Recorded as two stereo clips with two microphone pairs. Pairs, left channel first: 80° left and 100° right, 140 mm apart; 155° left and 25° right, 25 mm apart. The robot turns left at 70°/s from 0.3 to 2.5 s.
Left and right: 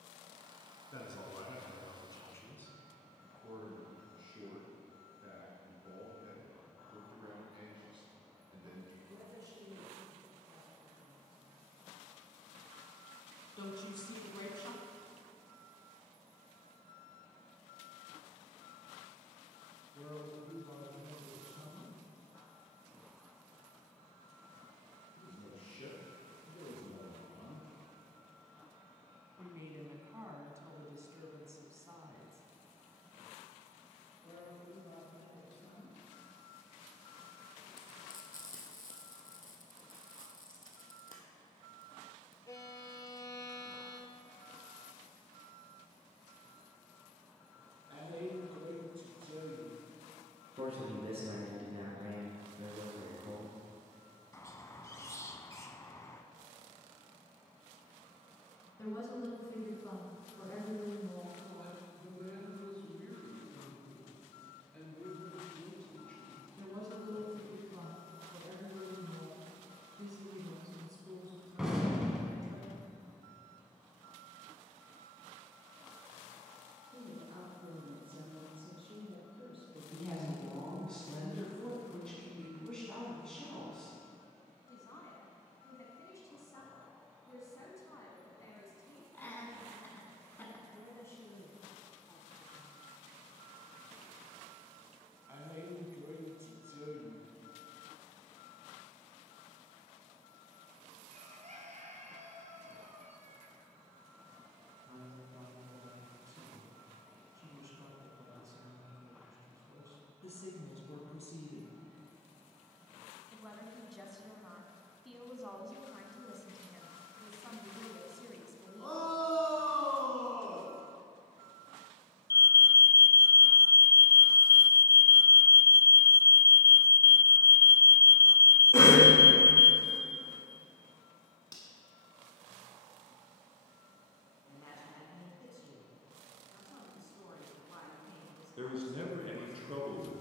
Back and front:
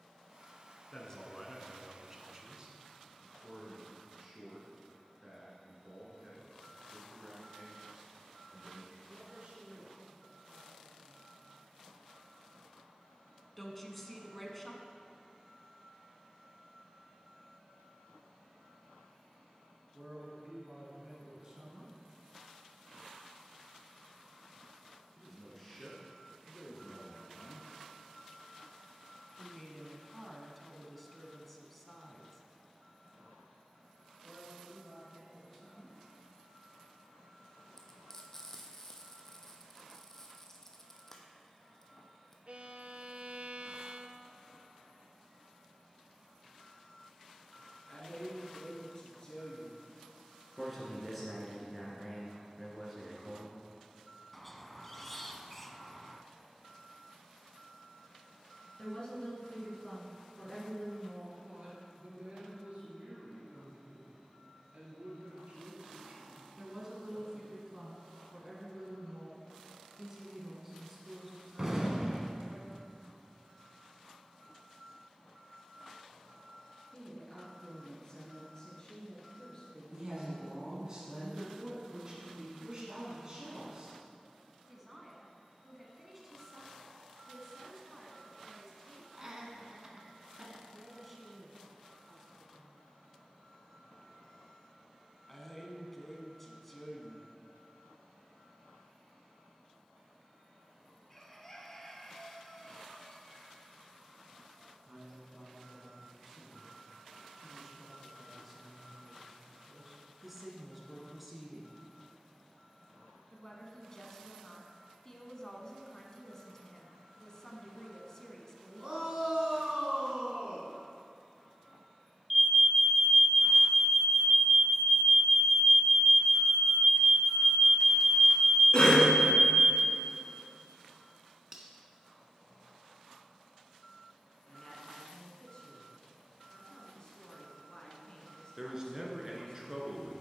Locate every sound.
0.9 s a man speaking: 125° left, 1.3 m; by 2.8 s 10° left, 1.3 m
3.2 s a man speaking: 70° right, 2 m
9.0 s a woman speaking: 45° right, 2 m
13.6 s a woman speaking: 75° left, 1.1 m
19.9 s a man speaking: 15° right, 1.7 m
25.2 s a man speaking: 75° left, 1.5 m
29.4 s a woman speaking: 110° right, 1.1 m
34.2 s a man speaking: 50° left, 2.5 m
37.8 s frying: 85° left, 1.2 m
42.5 s a violin: 15° left, 0.6 m
47.9 s a man speaking: 145° right, 2.5 m
50.6 s a man speaking: 105° right, 2 m
54.3 s a squeak: 70° left, 0.5 m
58.8 s a woman speaking: 135° left, 2 m
61.4 s a woman speaking: straight ahead, 3 m
66.6 s a woman speaking: 80° right, 1.6 m
71.6 s an explosion: 20° right, 1.5 m
76.9 s a woman speaking: 140° right, 2.5 m
79.9 s a woman speaking: straight ahead, 1.8 m
84.7 s a man speaking: 50° left, 1.4 m
89.1 s laughter: 15° left, 1.4 m
90.7 s a woman speaking: 45° left, 1.1 m
95.3 s a man speaking: 125° right, 1.2 m
101.1 s a bird: 130° right, 1.0 m
104.8 s a man speaking: 95° right, 1.7 m
110.2 s a woman speaking: 60° left, 1.7 m
113.3 s a woman speaking: 170° left, 1.0 m
118.8 s a shout: straight ahead, 1.8 m
122.3 s an alarm: 55° left, 0.8 m
128.7 s a cough: 130° left, 1.6 m
131.5 s cutlery clinking: 35° left, 1.0 m
134.5 s a man speaking: 130° left, 1.5 m
138.6 s a man speaking: 75° right, 1.6 m